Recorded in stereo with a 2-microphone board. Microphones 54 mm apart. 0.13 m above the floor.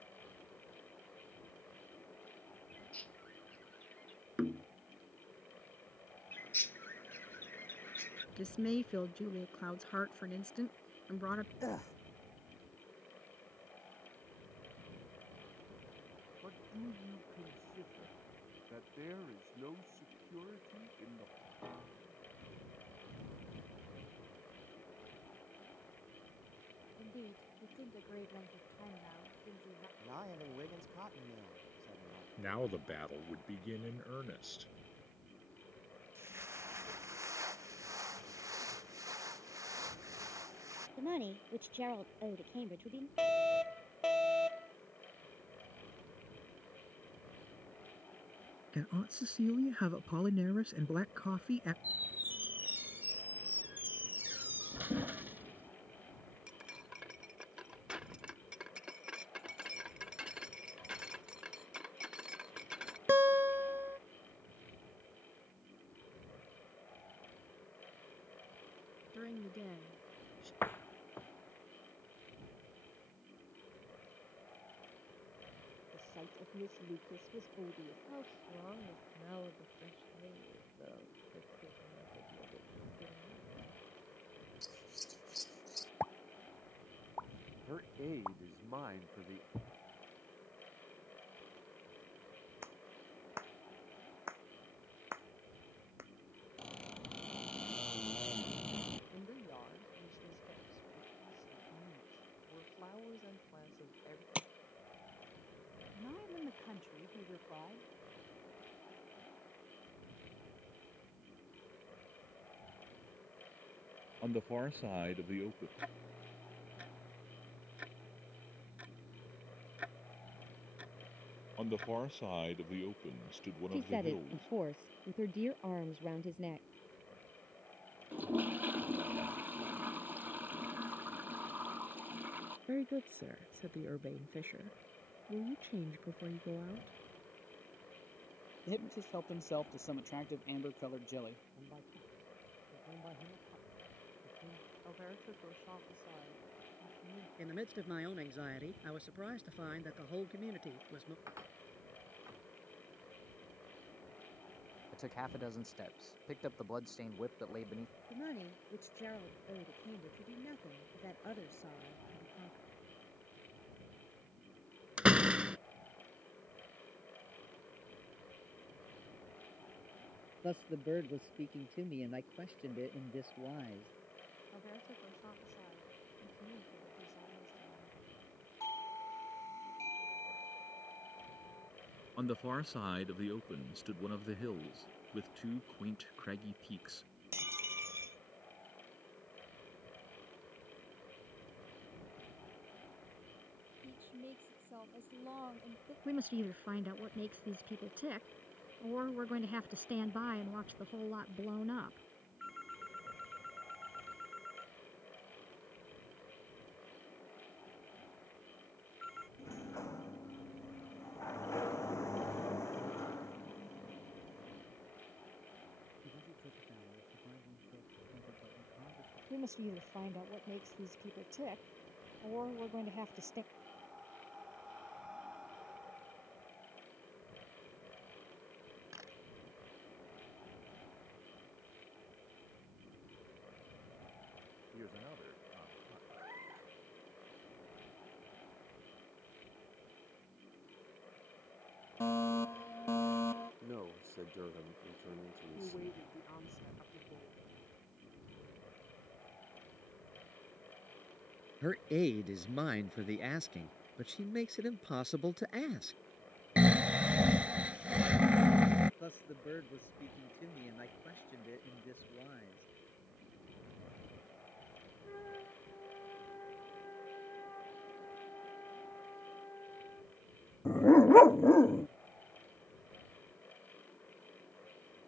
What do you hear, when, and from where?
2.7 s a bird: 25° left (ahead or behind)
4.4 s knocking: 15° right (ahead or behind)
6.3 s a bird: 45° left (ahead or behind)
8.4 s a woman speaking: 15° left (ahead or behind)
11.6 s a gasp: 70° left (ahead or behind)
16.4 s a man speaking: 60° right (ahead or behind)
21.6 s a piano: 10° right (ahead or behind)
27.0 s a woman speaking: 70° left (ahead or behind)
30.0 s a man speaking: 70° right (ahead or behind)
32.4 s a man speaking: centre (ahead or behind)
36.1 s footsteps: 50° right (ahead or behind); by 40.9 s 70° right (ahead or behind)
41.0 s a woman speaking: 40° right (ahead or behind)
43.2 s a fire alarm: 10° right (ahead or behind)
48.7 s a man speaking: 20° right (ahead or behind)
51.8 s a squeak: 35° right (ahead or behind)
56.5 s cutlery clinking: 15° right (ahead or behind)
63.1 s a guitar: 45° right (ahead or behind)
69.1 s a woman speaking: centre (ahead or behind)
70.6 s a door slam: 40° left (ahead or behind)
75.9 s a woman speaking: 60° right (ahead or behind)
78.1 s a woman speaking: centre (ahead or behind)
84.6 s scissors: centre (ahead or behind)
86.0 s a pop: 30° left (ahead or behind)
87.7 s a man speaking: 75° right (ahead or behind)
89.5 s a thud: 25° right (ahead or behind)
92.6 s a clap: 50° right (ahead or behind)
96.6 s a squeak: 20° left (ahead or behind)
99.1 s a woman speaking: 85° left
104.3 s tapping: 20° right (ahead or behind)
105.9 s a woman speaking: 10° right (ahead or behind)
114.2 s a man speaking: 35° right (ahead or behind)
115.8 s ticking: 30° right (ahead or behind)
121.6 s a man speaking: 5° right (ahead or behind)
123.7 s a woman speaking: 20° right (ahead or behind)
128.1 s a toilet flushing: 35° right (ahead or behind)
132.7 s a woman speaking: 45° right (ahead or behind)
138.7 s a man speaking: 60° left (ahead or behind)
141.6 s a man speaking: 65° right (ahead or behind)
144.8 s a woman speaking: 20° right (ahead or behind)
147.4 s a man speaking: 25° right (ahead or behind)
151.3 s a cupboard door: 65° right (ahead or behind)
154.9 s a man speaking: 5° left (ahead or behind)
158.1 s a woman speaking: 55° left (ahead or behind)
165.0 s a door slam: 20° right (ahead or behind)
170.4 s a man speaking: 25° right (ahead or behind)
174.5 s a woman speaking: 70° left (ahead or behind)
178.6 s a doorbell: 60° left (ahead or behind)
182.2 s a man speaking: 5° right (ahead or behind)
187.3 s dishes clattering: 50° right (ahead or behind)
193.8 s a woman speaking: 35° right (ahead or behind)
196.1 s a woman speaking: 35° right (ahead or behind)
202.4 s a phone ringing: centre (ahead or behind)
209.4 s a sliding door: 60° left (ahead or behind)
216.0 s a man speaking: 40° right (ahead or behind)
219.3 s a woman speaking: 65° right (ahead or behind)
223.5 s breathing: 20° right (ahead or behind)
228.9 s a camera shutter: 70° right (ahead or behind)
234.7 s a man speaking: 75° right (ahead or behind)
236.1 s a cat meowing: 70° right (ahead or behind)
242.0 s a fire alarm: 55° left (ahead or behind)
243.6 s a man speaking: 55° right (ahead or behind)
245.6 s a woman speaking: 80° left
251.6 s a man speaking: 10° right (ahead or behind)
256.6 s snoring: 25° right (ahead or behind)
259.0 s a man speaking: 40° left (ahead or behind)
265.0 s a flute: 45° left (ahead or behind)
270.6 s a dog barking: 45° left (ahead or behind)